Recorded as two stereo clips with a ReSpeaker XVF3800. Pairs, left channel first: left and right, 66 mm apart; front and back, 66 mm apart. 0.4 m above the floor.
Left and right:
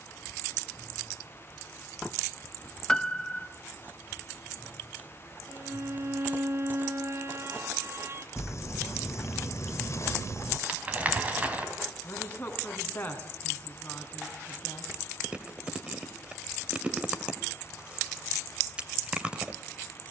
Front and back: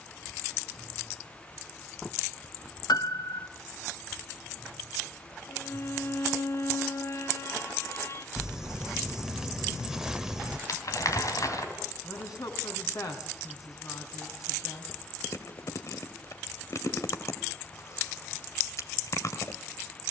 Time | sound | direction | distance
2.9 | a piano | 10° left | 0.9 m
5.5 | a violin | 45° right | 1.2 m
8.4 | crumpling | 100° left | 0.9 m
10.7 | crumpling | 25° right | 3.5 m
12.0 | a woman speaking | 25° left | 4 m
15.2 | chewing | 20° right | 1.6 m